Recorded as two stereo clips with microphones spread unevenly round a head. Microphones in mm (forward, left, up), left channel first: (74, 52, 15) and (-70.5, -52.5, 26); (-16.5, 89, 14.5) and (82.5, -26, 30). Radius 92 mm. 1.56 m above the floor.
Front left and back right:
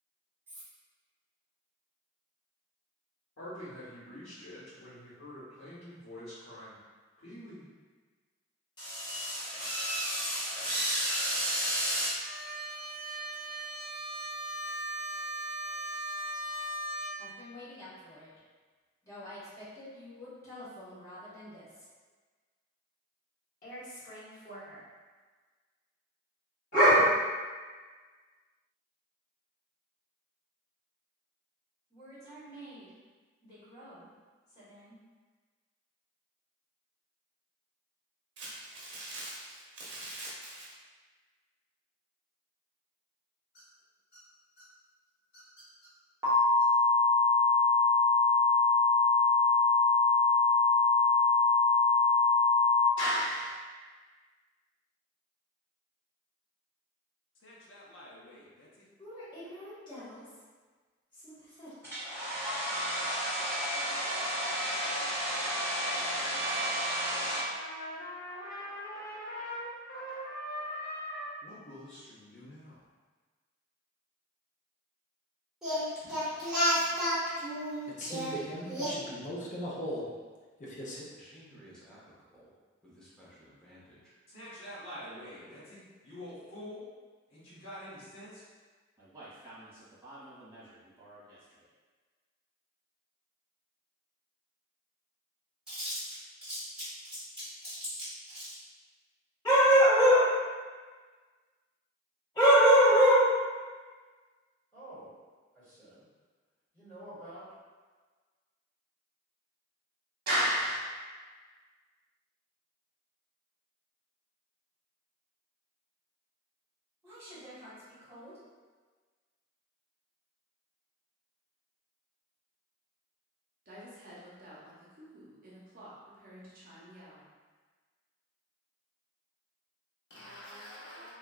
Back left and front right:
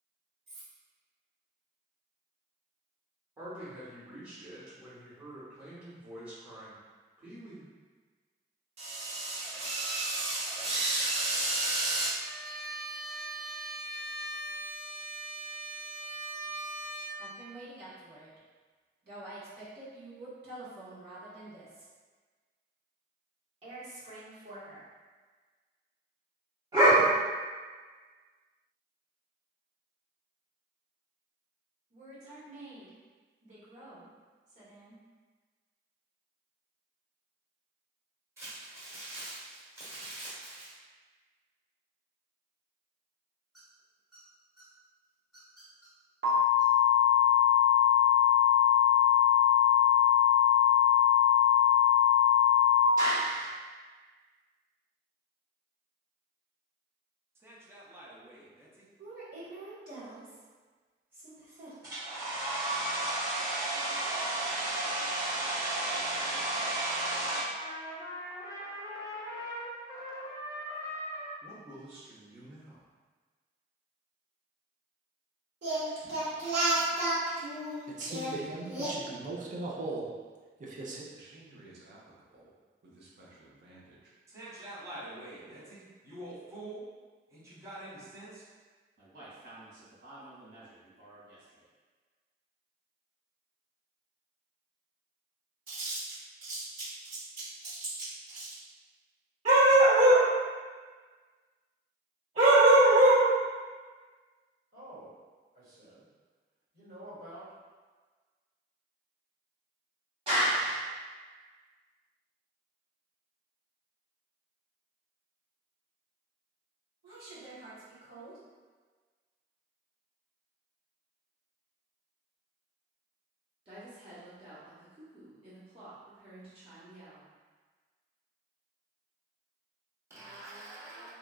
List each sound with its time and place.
0.5 s cutlery clinking: 75° right, 0.9 m
3.4 s a man speaking: 20° left, 1.0 m
8.8 s a drill: 25° right, 0.8 m
12.2 s a violin: 25° left, 0.7 m
17.2 s a woman speaking: 35° right, 1.4 m
23.6 s a woman speaking: 10° right, 1.3 m
26.7 s a dog barking: straight ahead, 1.9 m
31.9 s a woman speaking: 15° right, 1.5 m
38.4 s crumpling: 125° right, 0.7 m
43.5 s a squeak: 30° left, 1.7 m
46.2 s an alarm: 70° right, 0.9 m
53.0 s a clap: 15° left, 1.0 m
57.4 s a man speaking: 20° left, 0.6 m
59.0 s a woman speaking: 30° right, 1.2 m
61.8 s a hair dryer: 40° right, 1.1 m
67.5 s a trumpet: 65° left, 0.6 m
71.4 s a man speaking: 10° left, 0.8 m
75.6 s singing: 55° right, 1.1 m
77.9 s a man speaking: 15° right, 0.6 m
81.1 s a man speaking: 50° right, 0.7 m
84.3 s a man speaking: 20° left, 1.2 m
89.0 s a man speaking: 70° right, 1.6 m
95.7 s chewing: 60° right, 1.8 m
99.5 s a dog barking: 30° right, 1.9 m
104.7 s a man speaking: 45° right, 1.9 m
110.3 s a clap: 110° right, 0.9 m
117.0 s a woman speaking: 70° right, 1.4 m
123.7 s a woman speaking: 105° right, 0.7 m
130.1 s a zipper: 25° left, 0.7 m